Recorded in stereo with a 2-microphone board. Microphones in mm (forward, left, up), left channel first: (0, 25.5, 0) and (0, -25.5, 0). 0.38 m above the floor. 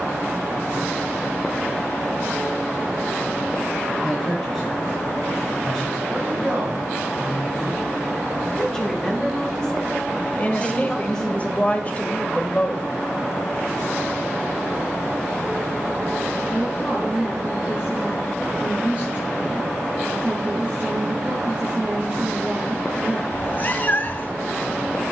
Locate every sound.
4.0 s a man speaking: centre (ahead or behind), 5 m
6.1 s a man speaking: 40° right (ahead or behind), 3 m
8.6 s a woman speaking: 10° left (ahead or behind), 1.6 m
10.4 s a woman speaking: 30° left (ahead or behind), 1.3 m
16.5 s a woman speaking: 35° right (ahead or behind), 5.5 m
23.3 s a cat meowing: 40° left (ahead or behind), 0.7 m